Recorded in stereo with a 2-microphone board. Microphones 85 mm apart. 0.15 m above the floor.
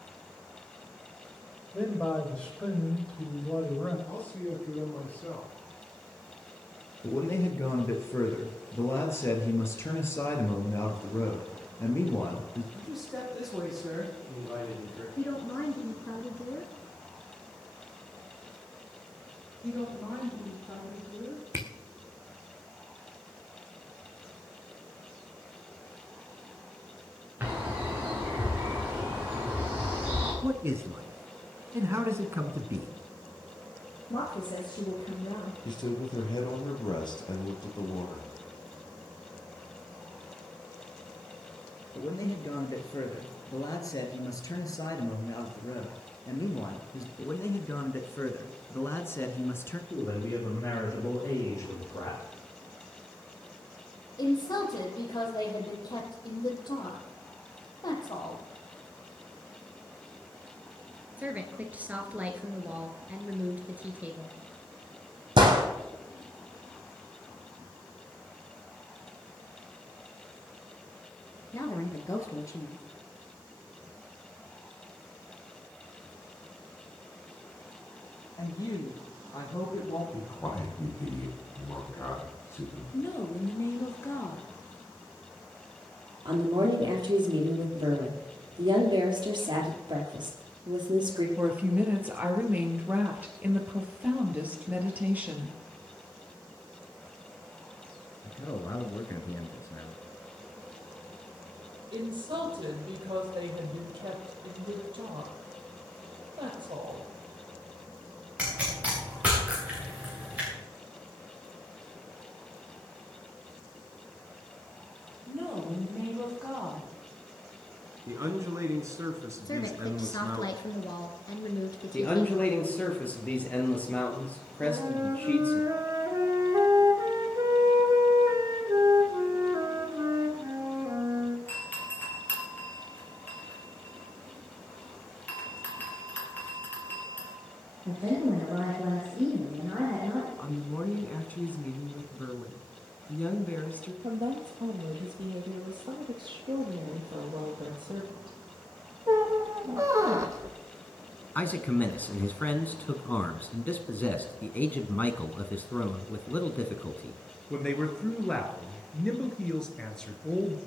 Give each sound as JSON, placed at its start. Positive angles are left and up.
{"t": 1.7, "sound": "a man speaking", "side_deg": 15, "distance_m": 5.5}
{"t": 4.1, "sound": "a man speaking", "side_deg": 20, "distance_m": 4.0}
{"t": 7.0, "sound": "a man speaking", "side_deg": 30, "distance_m": 3.0}
{"t": 12.7, "sound": "a man speaking", "side_deg": -5, "distance_m": 7.0}
{"t": 15.2, "sound": "a woman speaking", "side_deg": 25, "distance_m": 2.0}
{"t": 19.6, "sound": "a woman speaking", "side_deg": 10, "distance_m": 5.0}
{"t": 21.5, "sound": "a camera shutter", "side_deg": -30, "distance_m": 2.0}
{"t": 27.4, "sound": "a bird", "side_deg": -25, "distance_m": 7.5}
{"t": 30.4, "sound": "a man speaking", "side_deg": -30, "distance_m": 1.6}
{"t": 34.1, "sound": "a woman speaking", "side_deg": 65, "distance_m": 2.5}
{"t": 35.6, "sound": "a man speaking", "side_deg": 60, "distance_m": 2.5}
{"t": 42.0, "sound": "a man speaking", "side_deg": 45, "distance_m": 2.5}
{"t": 47.2, "sound": "a man speaking", "side_deg": 30, "distance_m": 1.6}
{"t": 49.9, "sound": "a man speaking", "side_deg": 30, "distance_m": 6.0}
{"t": 54.2, "sound": "a woman speaking", "side_deg": 55, "distance_m": 4.5}
{"t": 61.2, "sound": "a woman speaking", "side_deg": -20, "distance_m": 2.0}
{"t": 65.4, "sound": "a gunshot", "side_deg": -65, "distance_m": 3.0}
{"t": 71.5, "sound": "a woman speaking", "side_deg": 40, "distance_m": 2.5}
{"t": 78.4, "sound": "a woman speaking", "side_deg": 50, "distance_m": 6.0}
{"t": 80.1, "sound": "a man speaking", "side_deg": 30, "distance_m": 5.5}
{"t": 82.9, "sound": "a woman speaking", "side_deg": 30, "distance_m": 2.0}
{"t": 86.2, "sound": "a woman speaking", "side_deg": -65, "distance_m": 3.5}
{"t": 91.4, "sound": "a woman speaking", "side_deg": -20, "distance_m": 3.0}
{"t": 98.2, "sound": "a man speaking", "side_deg": 35, "distance_m": 2.0}
{"t": 101.9, "sound": "a woman speaking", "side_deg": -70, "distance_m": 4.0}
{"t": 108.4, "sound": "a pop", "side_deg": -20, "distance_m": 7.0}
{"t": 115.3, "sound": "a woman speaking", "side_deg": -5, "distance_m": 7.0}
{"t": 118.1, "sound": "a man speaking", "side_deg": -40, "distance_m": 2.0}
{"t": 119.5, "sound": "a woman speaking", "side_deg": 55, "distance_m": 2.0}
{"t": 121.9, "sound": "a man speaking", "side_deg": 20, "distance_m": 3.0}
{"t": 124.6, "sound": "a flute", "side_deg": -45, "distance_m": 2.0}
{"t": 131.5, "sound": "a doorbell", "side_deg": 25, "distance_m": 4.0}
{"t": 137.8, "sound": "a woman speaking", "side_deg": -15, "distance_m": 7.0}
{"t": 140.4, "sound": "a woman speaking", "side_deg": 20, "distance_m": 1.5}
{"t": 144.0, "sound": "a woman speaking", "side_deg": -70, "distance_m": 4.0}
{"t": 149.1, "sound": "a squeak", "side_deg": -40, "distance_m": 1.3}
{"t": 151.3, "sound": "a man speaking", "side_deg": 20, "distance_m": 1.2}
{"t": 157.5, "sound": "a man speaking", "side_deg": 10, "distance_m": 2.5}